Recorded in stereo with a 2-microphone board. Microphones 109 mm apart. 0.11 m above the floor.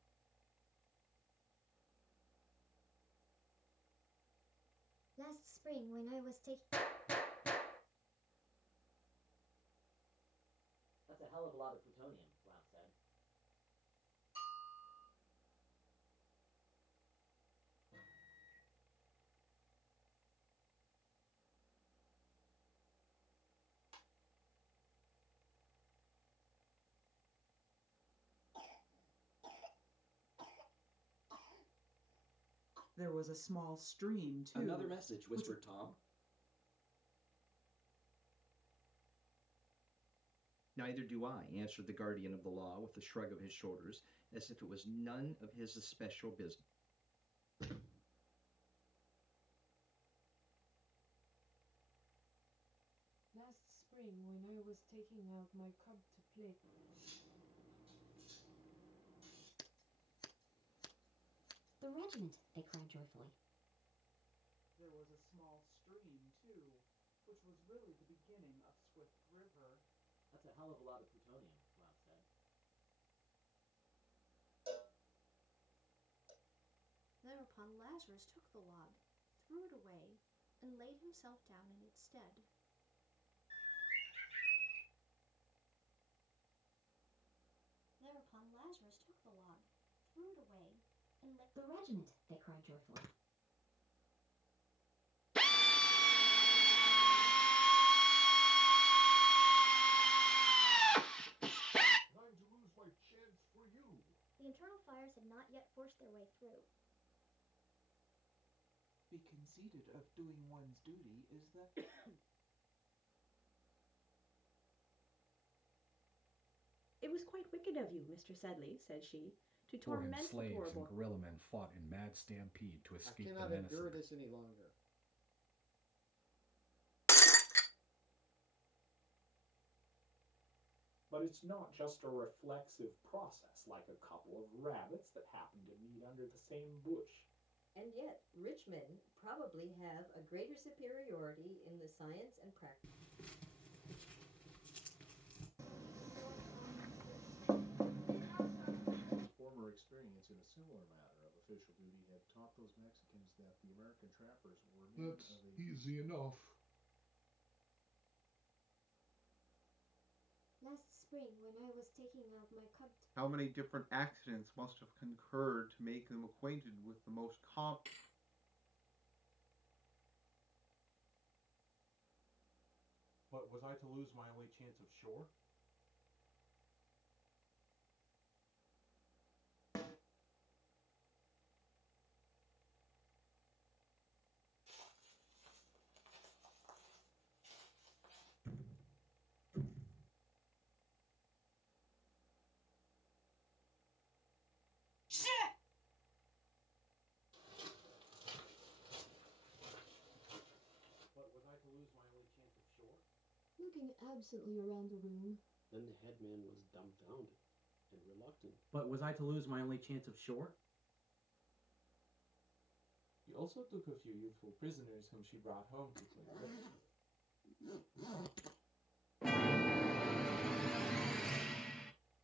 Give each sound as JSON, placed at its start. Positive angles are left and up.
{"t": 5.2, "sound": "a woman speaking", "side_deg": -30, "distance_m": 1.7}
{"t": 6.7, "sound": "a gunshot", "side_deg": 10, "distance_m": 1.6}
{"t": 11.1, "sound": "a man speaking", "side_deg": -65, "distance_m": 5.0}
{"t": 14.3, "sound": "a bell", "side_deg": -55, "distance_m": 2.5}
{"t": 17.9, "sound": "a microwave", "side_deg": -50, "distance_m": 3.0}
{"t": 23.9, "sound": "a ringtone", "side_deg": -60, "distance_m": 5.0}
{"t": 28.5, "sound": "a cough", "side_deg": -50, "distance_m": 2.5}
{"t": 33.0, "sound": "a woman speaking", "side_deg": -35, "distance_m": 1.8}
{"t": 34.5, "sound": "a man speaking", "side_deg": 5, "distance_m": 2.5}
{"t": 40.8, "sound": "a man speaking", "side_deg": -10, "distance_m": 1.1}
{"t": 47.6, "sound": "a thud", "side_deg": -35, "distance_m": 1.8}
{"t": 53.3, "sound": "a woman speaking", "side_deg": -75, "distance_m": 6.5}
{"t": 56.6, "sound": "cutlery clinking", "side_deg": -60, "distance_m": 3.5}
{"t": 59.6, "sound": "scissors", "side_deg": 40, "distance_m": 0.8}
{"t": 61.8, "sound": "a woman speaking", "side_deg": -50, "distance_m": 2.0}
{"t": 64.8, "sound": "a woman speaking", "side_deg": -65, "distance_m": 6.5}
{"t": 70.3, "sound": "a man speaking", "side_deg": -75, "distance_m": 5.5}
{"t": 74.7, "sound": "a cowbell", "side_deg": -55, "distance_m": 6.0}
{"t": 77.2, "sound": "a woman speaking", "side_deg": -30, "distance_m": 1.6}
{"t": 83.5, "sound": "a bird", "side_deg": -70, "distance_m": 5.0}
{"t": 88.0, "sound": "a woman speaking", "side_deg": -65, "distance_m": 4.0}
{"t": 91.5, "sound": "a woman speaking", "side_deg": -45, "distance_m": 3.5}
{"t": 93.0, "sound": "snoring", "side_deg": -30, "distance_m": 1.6}
{"t": 95.3, "sound": "a drill", "side_deg": 5, "distance_m": 0.8}
{"t": 102.1, "sound": "a man speaking", "side_deg": -70, "distance_m": 4.0}
{"t": 104.4, "sound": "a woman speaking", "side_deg": -20, "distance_m": 1.8}
{"t": 109.1, "sound": "a woman speaking", "side_deg": -60, "distance_m": 3.0}
{"t": 111.8, "sound": "a cough", "side_deg": -20, "distance_m": 1.2}
{"t": 117.0, "sound": "a woman speaking", "side_deg": 5, "distance_m": 1.6}
{"t": 119.9, "sound": "a man speaking", "side_deg": -15, "distance_m": 1.4}
{"t": 123.0, "sound": "a man speaking", "side_deg": -50, "distance_m": 1.8}
{"t": 127.1, "sound": "breaking glass", "side_deg": 25, "distance_m": 0.8}
{"t": 131.1, "sound": "a man speaking", "side_deg": -60, "distance_m": 5.5}
{"t": 137.8, "sound": "a woman speaking", "side_deg": -70, "distance_m": 4.5}
{"t": 142.8, "sound": "tearing paper", "side_deg": 10, "distance_m": 2.0}
{"t": 145.6, "sound": "knocking", "side_deg": -30, "distance_m": 0.9}
{"t": 149.4, "sound": "a man speaking", "side_deg": -40, "distance_m": 3.0}
{"t": 155.0, "sound": "a man speaking", "side_deg": -10, "distance_m": 1.8}
{"t": 160.6, "sound": "a woman speaking", "side_deg": -75, "distance_m": 5.5}
{"t": 163.2, "sound": "a man speaking", "side_deg": -20, "distance_m": 1.2}
{"t": 167.8, "sound": "a thud", "side_deg": -75, "distance_m": 3.5}
{"t": 173.3, "sound": "a man speaking", "side_deg": -75, "distance_m": 4.5}
{"t": 179.8, "sound": "a snare drum", "side_deg": 35, "distance_m": 1.4}
{"t": 184.7, "sound": "footsteps", "side_deg": -85, "distance_m": 2.5}
{"t": 188.4, "sound": "a thud", "side_deg": -20, "distance_m": 0.6}
{"t": 195.1, "sound": "a shout", "side_deg": 5, "distance_m": 2.5}
{"t": 197.3, "sound": "footsteps", "side_deg": -50, "distance_m": 3.5}
{"t": 201.1, "sound": "a man speaking", "side_deg": -55, "distance_m": 6.0}
{"t": 203.6, "sound": "a woman speaking", "side_deg": -55, "distance_m": 4.0}
{"t": 205.7, "sound": "a man speaking", "side_deg": -35, "distance_m": 3.0}
{"t": 208.7, "sound": "a man speaking", "side_deg": -25, "distance_m": 1.1}
{"t": 213.3, "sound": "a man speaking", "side_deg": -70, "distance_m": 5.0}
{"t": 215.9, "sound": "a zipper", "side_deg": 45, "distance_m": 0.8}
{"t": 219.2, "sound": "a chime", "side_deg": 5, "distance_m": 1.3}